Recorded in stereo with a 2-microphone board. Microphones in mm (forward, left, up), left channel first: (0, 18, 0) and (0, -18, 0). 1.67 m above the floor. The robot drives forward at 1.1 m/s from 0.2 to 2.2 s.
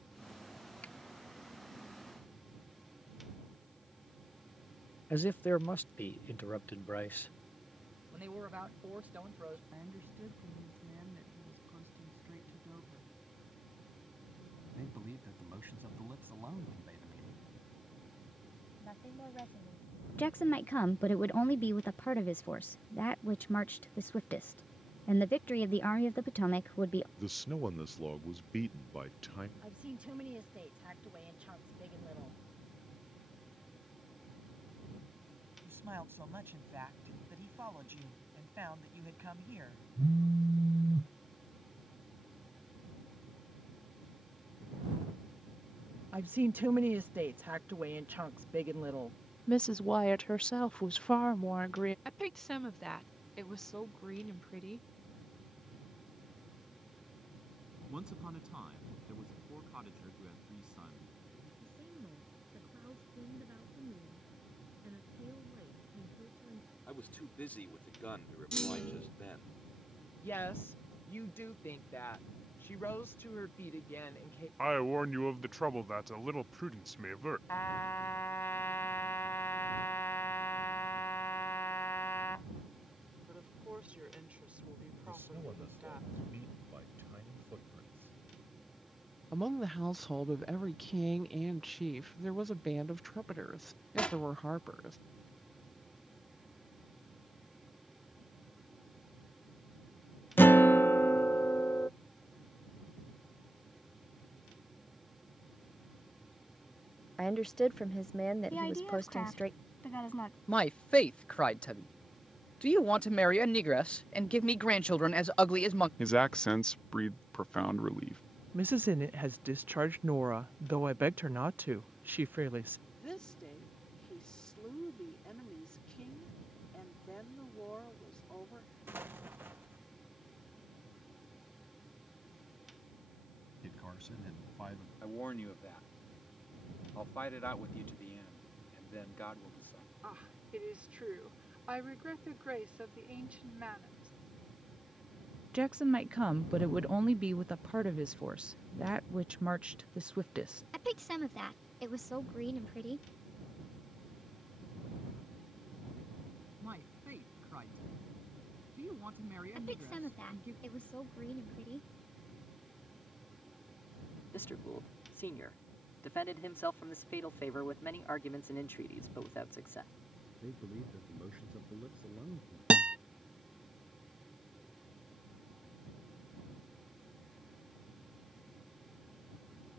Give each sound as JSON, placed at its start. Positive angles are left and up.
{"t": 0.8, "sound": "a finger snap", "side_deg": 45}
{"t": 5.1, "sound": "a man speaking", "side_deg": 60}
{"t": 8.1, "sound": "a man speaking", "side_deg": -45}
{"t": 9.7, "sound": "a woman speaking", "side_deg": -75}
{"t": 14.8, "sound": "a man speaking", "side_deg": -65}
{"t": 18.8, "sound": "a woman speaking", "side_deg": 50}
{"t": 20.2, "sound": "a woman speaking", "side_deg": 60}
{"t": 27.2, "sound": "a man speaking", "side_deg": 0}
{"t": 29.6, "sound": "a woman speaking", "side_deg": -35}
{"t": 35.6, "sound": "a man speaking", "side_deg": -80}
{"t": 40.0, "sound": "a phone buzzing", "side_deg": -45}
{"t": 46.1, "sound": "a woman speaking", "side_deg": -65}
{"t": 49.5, "sound": "a woman speaking", "side_deg": 30}
{"t": 52.0, "sound": "a woman speaking", "side_deg": 10}
{"t": 57.9, "sound": "a man speaking", "side_deg": -25}
{"t": 61.6, "sound": "a woman speaking", "side_deg": -80}
{"t": 66.9, "sound": "a man speaking", "side_deg": 45}
{"t": 68.5, "sound": "a clunk", "side_deg": 25}
{"t": 70.2, "sound": "a woman speaking", "side_deg": 80}
{"t": 74.6, "sound": "a man speaking", "side_deg": 0}
{"t": 77.5, "sound": "a trumpet", "side_deg": 75}
{"t": 83.3, "sound": "a woman speaking", "side_deg": -35}
{"t": 85.0, "sound": "a man speaking", "side_deg": -80}
{"t": 89.3, "sound": "a woman speaking", "side_deg": 0}
{"t": 94.0, "sound": "knocking", "side_deg": 35}
{"t": 100.4, "sound": "a guitar", "side_deg": 65}
{"t": 107.2, "sound": "a woman speaking", "side_deg": 10}
{"t": 108.5, "sound": "a woman speaking", "side_deg": 45}
{"t": 110.5, "sound": "a man speaking", "side_deg": 35}
{"t": 116.0, "sound": "a man speaking", "side_deg": 25}
{"t": 118.5, "sound": "a woman speaking", "side_deg": -60}
{"t": 122.9, "sound": "a woman speaking", "side_deg": 20}
{"t": 128.9, "sound": "an explosion", "side_deg": -75}
{"t": 133.6, "sound": "a man speaking", "side_deg": 10}
{"t": 135.0, "sound": "a man speaking", "side_deg": 55}
{"t": 140.0, "sound": "a woman speaking", "side_deg": -35}
{"t": 145.5, "sound": "a woman speaking", "side_deg": -30}
{"t": 150.7, "sound": "a woman speaking", "side_deg": 0}
{"t": 156.6, "sound": "a man speaking", "side_deg": -60}
{"t": 159.6, "sound": "a woman speaking", "side_deg": 45}
{"t": 164.3, "sound": "a man speaking", "side_deg": 85}
{"t": 170.4, "sound": "a man speaking", "side_deg": -35}
{"t": 172.7, "sound": "a guitar", "side_deg": -30}